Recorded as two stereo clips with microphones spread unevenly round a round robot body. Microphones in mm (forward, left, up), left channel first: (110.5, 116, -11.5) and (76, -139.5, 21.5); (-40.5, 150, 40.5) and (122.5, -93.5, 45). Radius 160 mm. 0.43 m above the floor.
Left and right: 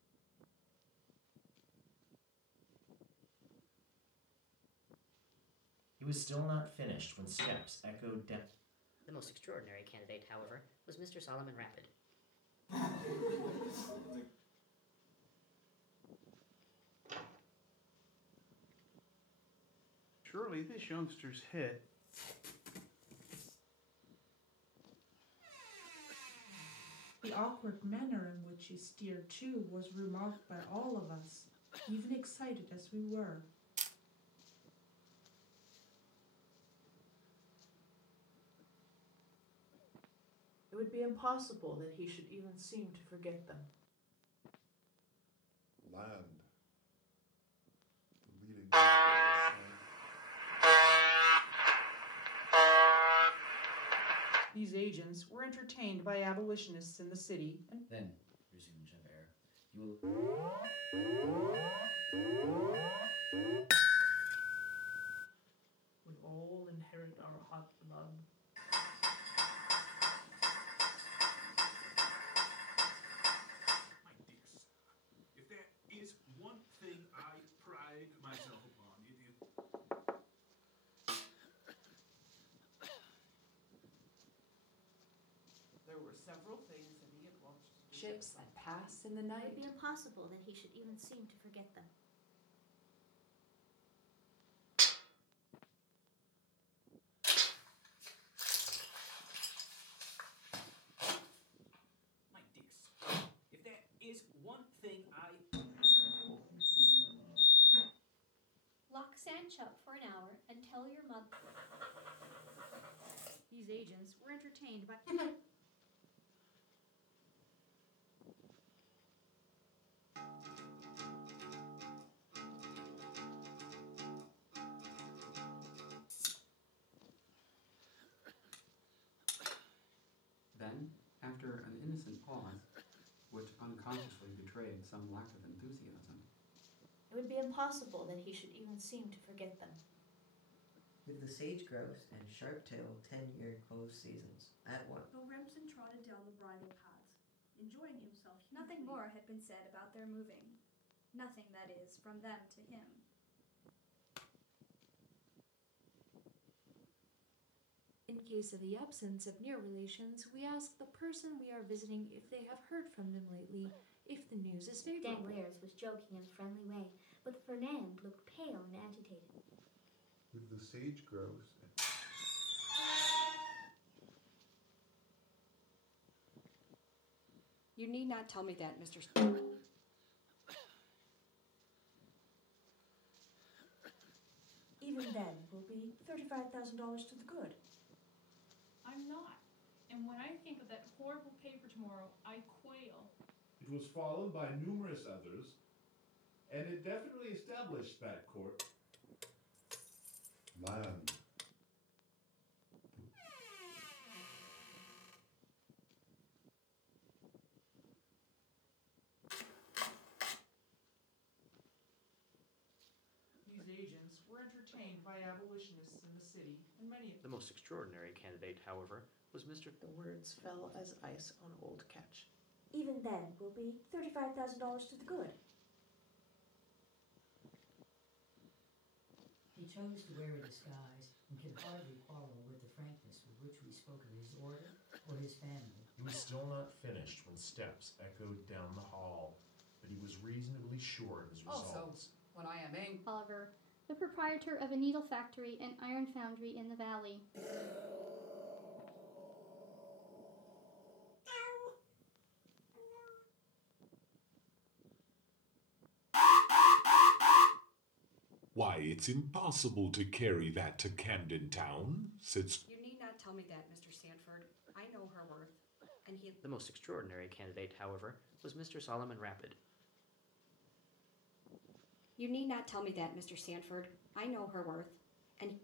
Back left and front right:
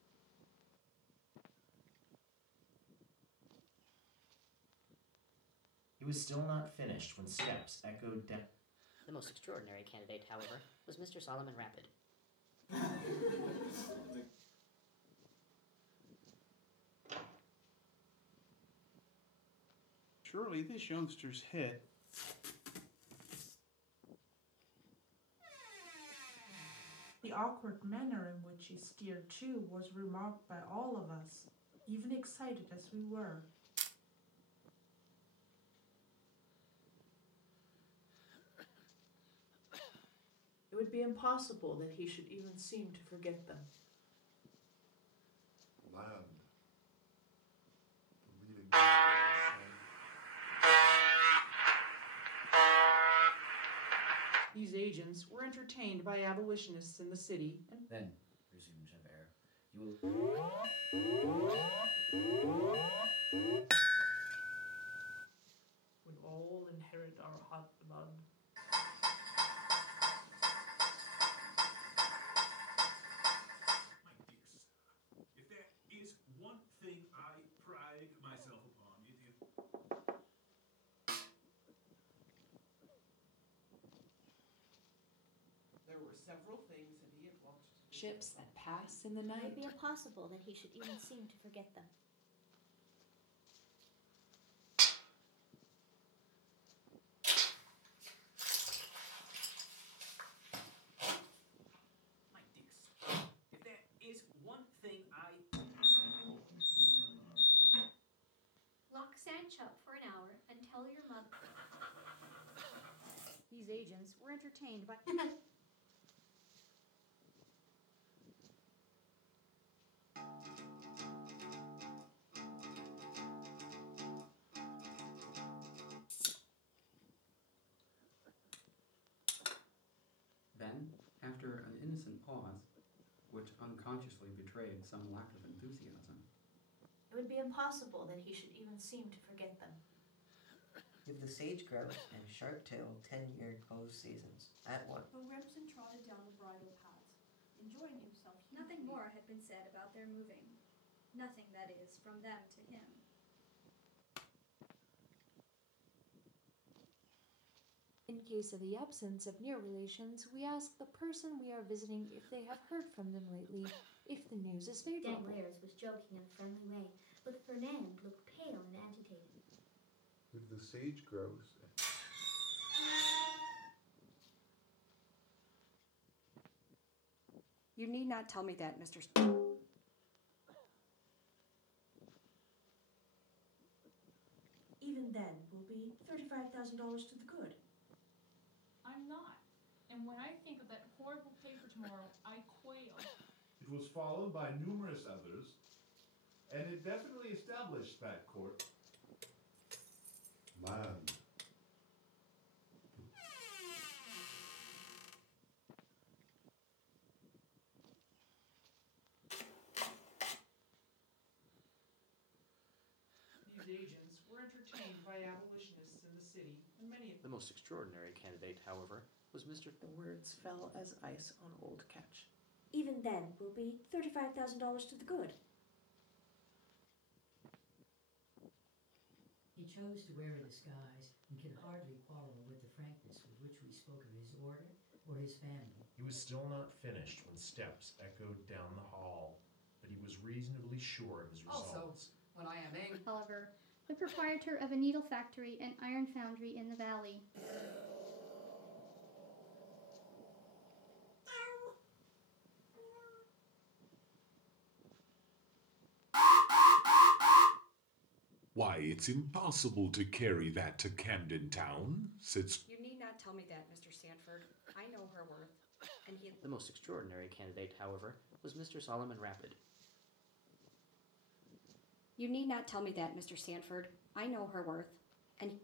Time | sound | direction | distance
6.0 | a man speaking | 85° right | 2 m
7.4 | a piano | 40° left | 3 m
9.1 | a man speaking | 60° left | 1.2 m
12.7 | laughter | 85° left | 2.5 m
17.1 | a microwave | 70° right | 0.8 m
20.2 | a man speaking | 135° left | 0.9 m
21.8 | tape being pulled | 115° left | 1.0 m
25.4 | a squeak | 135° right | 1.7 m
27.2 | a woman speaking | 25° left | 4 m
33.8 | a camera shutter | 40° right | 0.6 m
40.7 | a woman speaking | straight behind | 1.3 m
45.8 | a man speaking | 40° right | 2 m
48.7 | a buzzer | 20° right | 1.3 m
54.5 | a woman speaking | 15° left | 2 m
57.9 | a man speaking | 25° left | 4 m
60.0 | an alarm | 175° left | 1.6 m
63.7 | a chime | 35° left | 0.6 m
66.0 | a woman speaking | 115° left | 1.6 m
68.6 | a rattle | 20° left | 7 m
74.0 | a man speaking | 10° right | 5.5 m
79.4 | knocking | 5° left | 0.6 m
81.1 | a snare drum | 40° right | 0.9 m
85.9 | a woman speaking | straight ahead | 4.5 m
87.9 | a woman speaking | 120° left | 1.4 m
89.4 | a woman speaking | 115° right | 1.0 m
94.8 | dishes clattering | 55° right | 1.0 m
97.2 | a zipper | 5° left | 3.5 m
102.3 | a man speaking | 25° right | 3 m
105.5 | a fire alarm | 125° left | 3 m
108.9 | a woman speaking | 25° right | 3 m
111.3 | breathing | 15° right | 4 m
113.5 | a woman speaking | 130° right | 0.9 m
115.1 | a giggle | 105° left | 3 m
120.2 | a guitar | 85° right | 1.0 m
126.1 | a pop | 100° left | 1.2 m
130.5 | a man speaking | 80° left | 3 m
137.1 | a woman speaking | 30° right | 3 m
141.1 | a man speaking | 130° left | 2 m
145.1 | a woman speaking | 50° left | 4.5 m
148.5 | a woman speaking | straight ahead | 4 m
154.2 | a pop | 90° left | 0.8 m
158.1 | a woman speaking | 130° right | 0.9 m
165.0 | a woman speaking | 10° right | 4 m
170.3 | a man speaking | 155° right | 1.3 m
171.8 | a squeak | 5° right | 1.8 m
177.8 | a woman speaking | 55° left | 0.8 m
179.2 | a snare drum | 140° left | 1.5 m
184.8 | a woman speaking | 10° right | 3.5 m
188.8 | a woman speaking | 20° left | 5 m
193.6 | a man speaking | 20° left | 5 m
198.6 | keys jangling | 5° right | 1.1 m
200.5 | a man speaking | 40° right | 2.5 m
203.1 | a squeak | 160° left | 0.7 m
209.3 | chopping | 60° left | 0.9 m
213.5 | a woman speaking | 10° left | 4 m
217.2 | a man speaking | straight ahead | 1.0 m
219.8 | a woman speaking | 20° left | 1.4 m
222.7 | a woman speaking | straight behind | 1.3 m
229.6 | a man speaking | 15° right | 4.5 m
236.0 | a man speaking | 15° left | 4 m
241.5 | a woman speaking | 15° right | 5 m
243.1 | a woman speaking | 35° right | 0.8 m
247.3 | an explosion | 15° right | 5 m
251.2 | a cat meowing | 20° left | 3.5 m
256.1 | an alarm | 20° left | 3.5 m
258.6 | a man speaking | 55° right | 0.8 m
262.7 | a woman speaking | 75° left | 1.8 m
266.4 | a man speaking | 10° left | 0.9 m
272.2 | a woman speaking | 70° left | 1.0 m